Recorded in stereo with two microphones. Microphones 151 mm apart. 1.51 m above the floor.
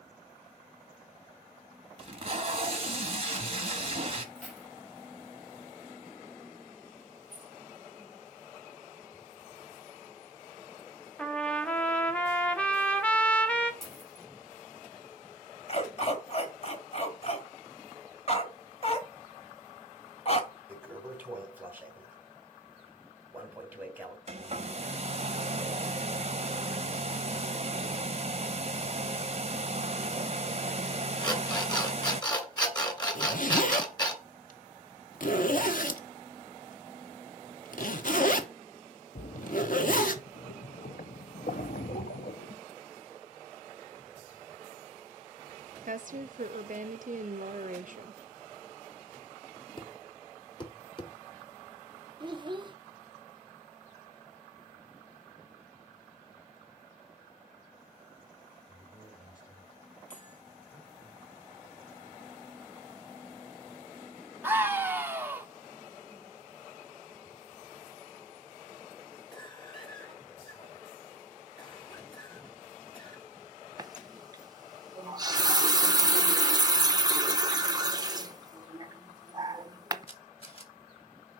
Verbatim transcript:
Toilet flushing, one point two eight gallon. Custard for urbanity and moderation.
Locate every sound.
2.0 s tape being pulled: 40° right (ahead or behind), 1.3 m
4.3 s keys jangling: 50° left (ahead or behind), 5.5 m
7.3 s keys jangling: 65° left (ahead or behind), 3.5 m
11.2 s a trumpet: 10° left (ahead or behind), 1.0 m
13.8 s a dropped coin: centre (ahead or behind), 3 m
15.7 s a dog barking: 45° left (ahead or behind), 1.7 m
20.7 s a toilet flushing: 15° right (ahead or behind), 2.5 m
24.3 s a hair dryer: 45° right (ahead or behind), 0.7 m
31.2 s an alarm clock: 30° left (ahead or behind), 2.5 m
33.1 s a zipper: 65° left (ahead or behind), 1.0 m
39.1 s a splash: 75° left (ahead or behind), 0.8 m
45.8 s a woman speaking: 60° right (ahead or behind), 0.6 m
49.8 s a thud: 30° left (ahead or behind), 0.9 m
52.2 s a child speaking: 30° right (ahead or behind), 0.6 m
58.7 s a man speaking: 65° left (ahead or behind), 6 m
60.1 s a bell: 60° left (ahead or behind), 2.5 m
64.4 s a scream: 15° right (ahead or behind), 0.9 m
69.3 s a cough: 35° left (ahead or behind), 2.0 m
73.8 s a running tap: 25° right (ahead or behind), 0.6 m
80.1 s a camera shutter: 40° left (ahead or behind), 1.7 m